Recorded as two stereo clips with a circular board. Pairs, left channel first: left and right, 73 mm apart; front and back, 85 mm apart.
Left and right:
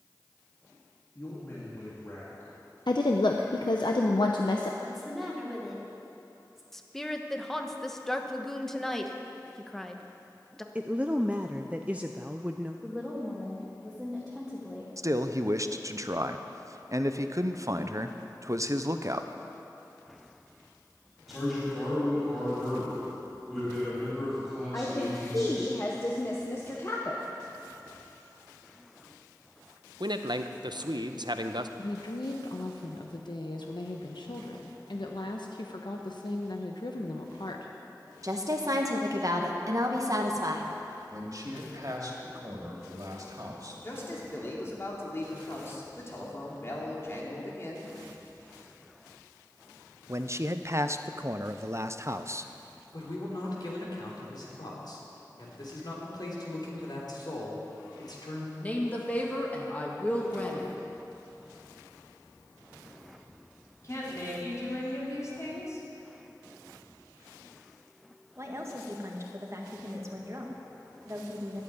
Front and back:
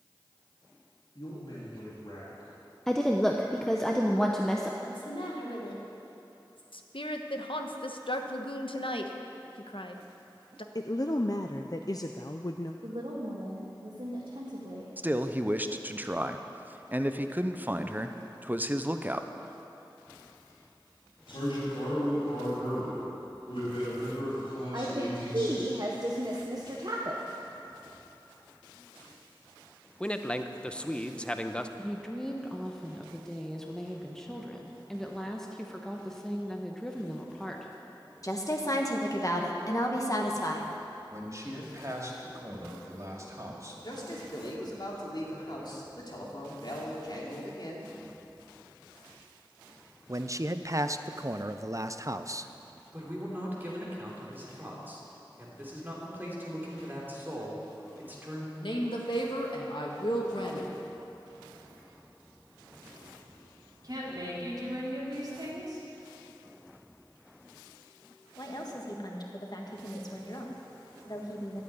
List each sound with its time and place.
1.1 s a man speaking: 35° left, 2.5 m
2.9 s a woman speaking: 85° left, 0.7 m
4.8 s a woman speaking: 5° right, 3 m
6.7 s a woman speaking: 5° left, 1.1 m
10.8 s a woman speaking: 20° right, 0.5 m
12.8 s a woman speaking: straight behind, 1.8 m
15.0 s a man speaking: 115° right, 0.7 m
21.3 s a man speaking: straight ahead, 4.5 m
24.7 s a woman speaking: 140° left, 1.1 m
30.0 s a man speaking: 80° right, 0.7 m
31.8 s a woman speaking: 85° left, 1.0 m
38.2 s a woman speaking: 50° right, 1.2 m
41.1 s a man speaking: 130° right, 2 m
43.8 s a man speaking: 35° left, 2.5 m
50.1 s a man speaking: 135° right, 0.5 m
52.9 s a man speaking: 110° left, 3 m
58.6 s a woman speaking: 20° left, 2.0 m
63.8 s a woman speaking: 135° left, 3.5 m
68.4 s a woman speaking: 40° right, 1.7 m